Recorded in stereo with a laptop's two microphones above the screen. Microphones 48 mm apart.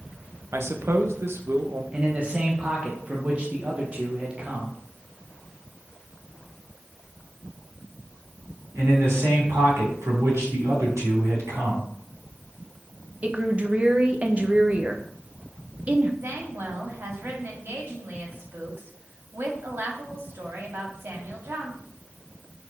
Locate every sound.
0.5 s a man speaking: 65° right (ahead or behind), 0.9 m
1.9 s a man speaking: 25° right (ahead or behind), 0.9 m
8.8 s a man speaking: 90° right, 3 m
13.2 s a woman speaking: 30° right (ahead or behind), 0.8 m
16.2 s a woman speaking: 55° right (ahead or behind), 2 m